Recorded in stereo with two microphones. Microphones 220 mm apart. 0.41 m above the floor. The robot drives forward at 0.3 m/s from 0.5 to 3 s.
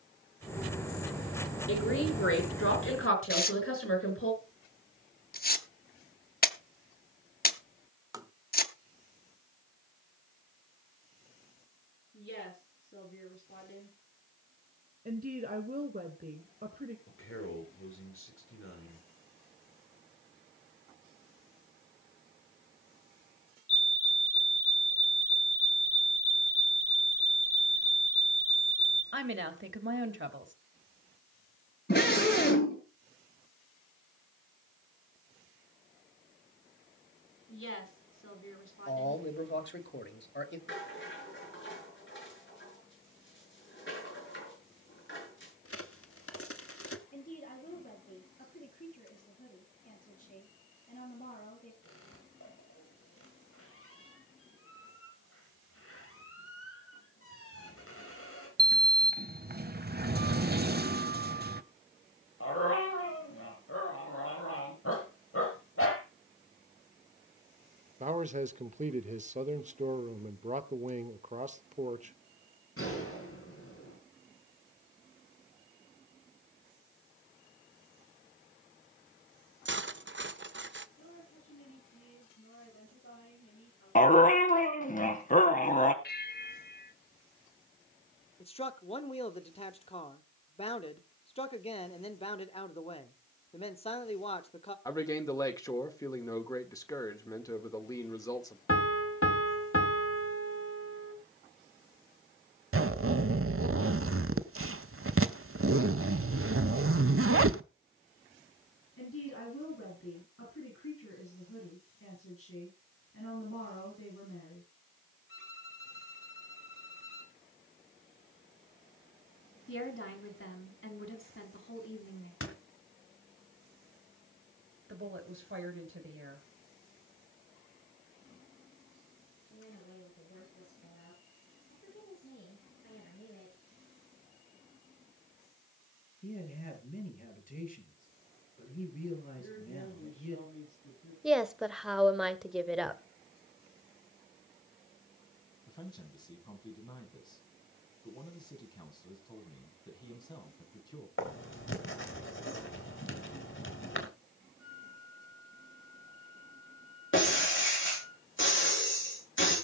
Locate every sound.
1.7 s a woman speaking: 80° left, 7.5 m; by 4.3 s 75° left (ahead or behind), 7.5 m
3.3 s tearing paper: 45° left (ahead or behind), 1.0 m
8.1 s tapping: 15° right (ahead or behind), 0.9 m
12.1 s a woman speaking: 55° left (ahead or behind), 8 m
15.1 s a woman speaking: 40° right (ahead or behind), 1.9 m
17.1 s a man speaking: 75° left (ahead or behind), 7 m
23.7 s a fire alarm: 35° left (ahead or behind), 4 m
29.1 s a woman speaking: 60° right (ahead or behind), 1.9 m
31.9 s a scream: 50° left (ahead or behind), 8 m
37.5 s a woman speaking: 70° left (ahead or behind), 4.5 m
38.9 s a man speaking: 55° left (ahead or behind), 2.0 m
40.7 s a rattle: 60° left (ahead or behind), 6.5 m
45.6 s a crack: 85° left, 1.3 m
47.1 s a woman speaking: 45° left (ahead or behind), 7.5 m
51.8 s a squeak: 85° left, 6.5 m
58.6 s a sliding door: 45° right (ahead or behind), 0.6 m
62.4 s a dog barking: 85° left, 5.5 m
68.0 s a man speaking: 35° right (ahead or behind), 0.9 m
72.8 s a gunshot: 85° left, 9 m
79.7 s cutlery clinking: 55° right (ahead or behind), 0.6 m
81.0 s a woman speaking: 80° left, 9.5 m
84.0 s a dog barking: 35° left (ahead or behind), 1.3 m
86.0 s a bell: 50° left (ahead or behind), 0.6 m
88.4 s a man speaking: 25° left (ahead or behind), 1.0 m
94.8 s a man speaking: 15° left (ahead or behind), 1.4 m
98.7 s a piano: 80° left, 1.5 m
102.7 s a zipper: 75° right (ahead or behind), 0.6 m
109.0 s a woman speaking: 80° left, 8 m
115.3 s a violin: 70° left (ahead or behind), 3 m
119.7 s a woman speaking: 65° left (ahead or behind), 4.5 m
122.4 s a door slam: 75° left (ahead or behind), 2.5 m
124.9 s a woman speaking: 65° right (ahead or behind), 2 m
129.4 s a woman speaking: 50° left (ahead or behind), 9 m
136.2 s a man speaking: 40° left (ahead or behind), 6.5 m
139.4 s a man speaking: 85° left, 8 m
141.2 s a woman speaking: centre (ahead or behind), 1.0 m
145.7 s a man speaking: 20° left (ahead or behind), 3.5 m
151.2 s writing: 65° left (ahead or behind), 3 m
154.6 s a flute: 85° left, 4.5 m
157.1 s breaking glass: 60° left (ahead or behind), 7 m